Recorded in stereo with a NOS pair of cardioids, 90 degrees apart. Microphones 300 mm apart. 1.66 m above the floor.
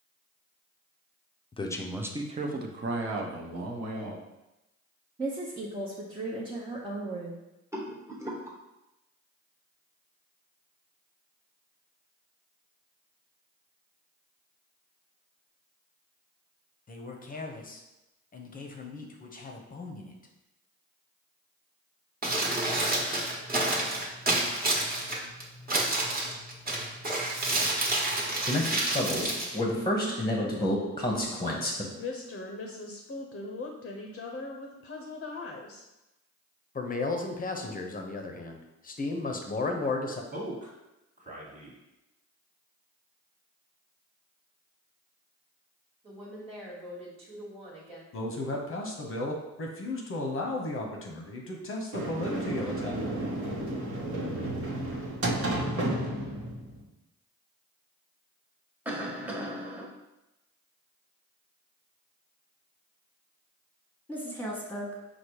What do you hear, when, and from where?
1.5 s a man speaking: 20° left, 0.6 m; by 4.1 s 60° right, 1.5 m
5.2 s a woman speaking: 15° right, 0.8 m
7.7 s a rattle: 10° right, 1.0 m
16.9 s a man speaking: 30° left, 0.8 m
22.2 s crumpling: 30° right, 1.4 m
28.5 s a man speaking: 15° left, 1.0 m
32.0 s a woman speaking: 40° left, 0.7 m
36.8 s a man speaking: 30° left, 0.8 m
40.3 s a man speaking: 25° right, 1.6 m
46.0 s a woman speaking: 10° right, 1.3 m
48.1 s a man speaking: 45° left, 0.8 m
51.9 s a sliding door: 50° right, 1.1 m
58.9 s a cough: 5° right, 1.2 m
64.1 s a woman speaking: 5° left, 1.3 m